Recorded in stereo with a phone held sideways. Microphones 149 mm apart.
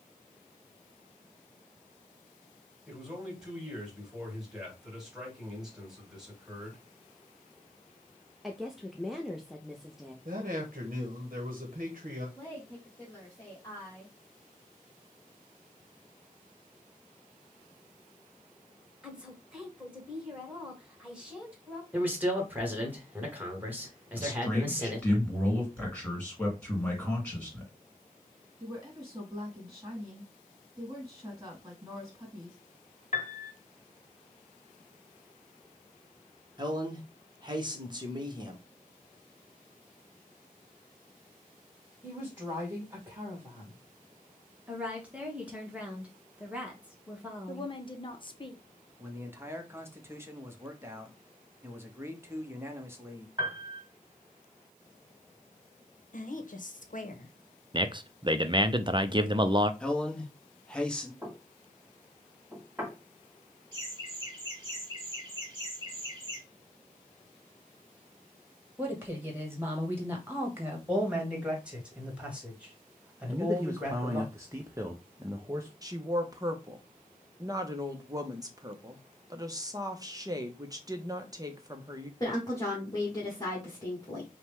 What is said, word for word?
It was only two years before his death that a striking instance of this occurred. At Guestwick Manor, said Missus Dick. That afternoon, there was a patriot... Play, take the fiddler, say I. I'm so thankful to be here at all. I shan't grow... There was still a president and a Congress, as there had been a Senate. A strange, dim whirl of pictures swept through my consciousness. They were ever so black and shining. They weren't shut up like Nora's puppies. Helen hastened to meet him. He was driving a caravan. Arrived there, he turned round. The rats were following. The woman did not speak. When the entire Constitution was worked out, it was agreed to unanimously. That ain't just square. Next, they demanded that I give them a lot. Helen hastened. What a pity it is, Mama, we did not all go. All men neglect it in the passage. And I knew that he was plowing up the steep hill, and the horse... She wore purple. Not an old woman's purple, but a soft shade which did not take from her... But Uncle John waved it aside disdainfully.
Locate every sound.
2.9 s a man speaking: 5° right (ahead or behind), 2.5 m
8.4 s a woman speaking: centre (ahead or behind), 0.6 m
10.2 s a man speaking: 60° right (ahead or behind), 1.0 m
12.4 s a woman speaking: 20° left (ahead or behind), 1.5 m
19.0 s a woman speaking: 5° right (ahead or behind), 1.9 m
21.9 s a man speaking: 10° right (ahead or behind), 1.5 m
24.2 s a man speaking: 10° left (ahead or behind), 2.5 m
28.6 s a woman speaking: 25° right (ahead or behind), 2.5 m
33.1 s a piano: 55° left (ahead or behind), 0.7 m
36.6 s a man speaking: 30° right (ahead or behind), 1.2 m
42.0 s a woman speaking: 20° right (ahead or behind), 2 m
44.7 s a woman speaking: 10° right (ahead or behind), 1.2 m
47.5 s a woman speaking: 35° left (ahead or behind), 0.8 m
49.0 s a man speaking: 15° right (ahead or behind), 1.0 m
53.4 s a piano: 25° right (ahead or behind), 1.5 m
56.1 s a woman speaking: 60° left (ahead or behind), 0.9 m
57.7 s a man speaking: 35° right (ahead or behind), 0.5 m
59.8 s a man speaking: 5° left (ahead or behind), 1.0 m
61.2 s knocking: 10° right (ahead or behind), 2.5 m
63.7 s laughter: 25° right (ahead or behind), 2.5 m
68.8 s a woman speaking: 15° right (ahead or behind), 1.6 m
70.9 s a man speaking: 10° right (ahead or behind), 2 m
73.2 s a man speaking: 20° right (ahead or behind), 0.5 m
75.8 s a woman speaking: 25° right (ahead or behind), 0.9 m
82.2 s a woman speaking: 25° left (ahead or behind), 1.5 m